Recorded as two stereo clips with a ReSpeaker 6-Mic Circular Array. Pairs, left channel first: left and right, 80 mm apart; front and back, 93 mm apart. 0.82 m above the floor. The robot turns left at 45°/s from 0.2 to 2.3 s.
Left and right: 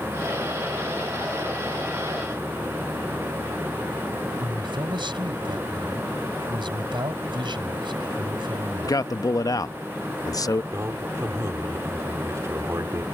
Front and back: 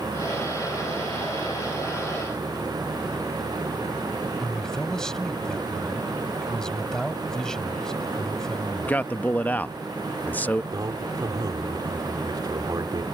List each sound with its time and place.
4.4 s a man speaking: 85° right
8.8 s a man speaking: 70° left
10.7 s a man speaking: 140° right